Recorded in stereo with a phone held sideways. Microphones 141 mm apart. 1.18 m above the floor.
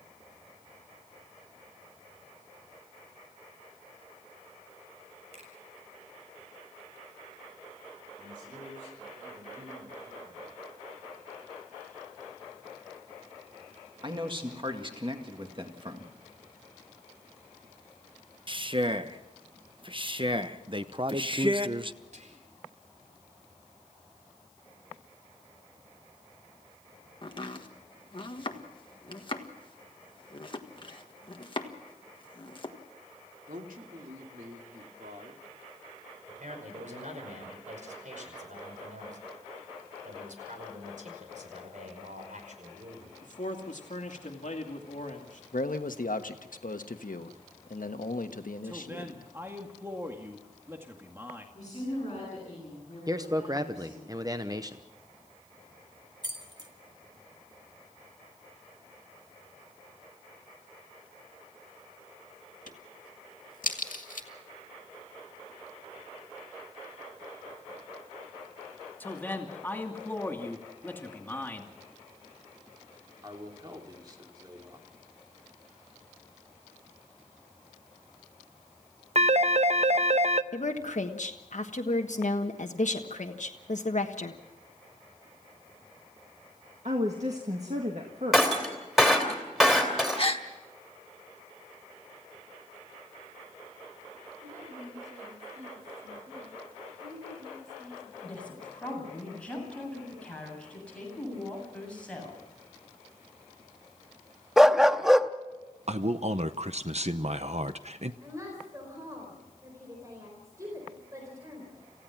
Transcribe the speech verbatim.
I know some parties connected with that firm. Sure. For sure. They prodded Teamsters. Sure. Was furnished and lighted with orange. Rarely was the object exposed to view, and then only to the initiated. Till then, I implore you, let her be mine. Here spoke rapidly and with animation. Till then, I implore you, let her be mine. I will help you, said Zayla. Edward Cridge, afterwards known as Bishop Cridge, was the rector. I was disconcerted at first. Dessa probably jumped out of the carriage to take a walk herself. I will honor Christmas in my heart, and... I must go home, repeated Diana, stupid but determined.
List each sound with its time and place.
5.3 s a finger snap: 50° right (ahead or behind), 7 m
8.2 s a man speaking: 80° right, 6 m
14.0 s a man speaking: 35° right (ahead or behind), 2.0 m
18.5 s a man speaking: 40° right (ahead or behind), 0.9 m
20.7 s a man speaking: 40° right (ahead or behind), 0.7 m
22.1 s whispering: 60° right (ahead or behind), 4.5 m
27.2 s chopping: 35° left (ahead or behind), 1.5 m
33.5 s a man speaking: 80° right, 2.5 m
36.3 s a man speaking: 65° right (ahead or behind), 5 m
43.2 s a man speaking: 65° left (ahead or behind), 2.5 m
45.5 s a man speaking: 90° left, 1.2 m
48.6 s a man speaking: 15° right (ahead or behind), 1.9 m
51.5 s a woman speaking: 30° left (ahead or behind), 9.5 m
53.1 s a man speaking: 25° right (ahead or behind), 0.8 m
56.2 s keys jangling: 35° right (ahead or behind), 1.7 m
62.7 s a crack: 80° left, 1.9 m
69.0 s a man speaking: 15° left (ahead or behind), 2.5 m
73.2 s a man speaking: 30° right (ahead or behind), 3.5 m
79.2 s a phone ringing: 55° right (ahead or behind), 0.5 m
80.5 s a woman speaking: 65° left (ahead or behind), 1.4 m
86.8 s a woman speaking: 55° right (ahead or behind), 1.8 m
88.3 s breaking glass: centre (ahead or behind), 3 m
90.2 s a gasp: 40° left (ahead or behind), 1.0 m
94.4 s a woman speaking: 70° right (ahead or behind), 9.5 m
98.2 s a woman speaking: 10° left (ahead or behind), 8 m
104.6 s a dog barking: 5° right (ahead or behind), 0.6 m
105.9 s a man speaking: 55° right (ahead or behind), 0.7 m
108.2 s a woman speaking: 25° right (ahead or behind), 4.5 m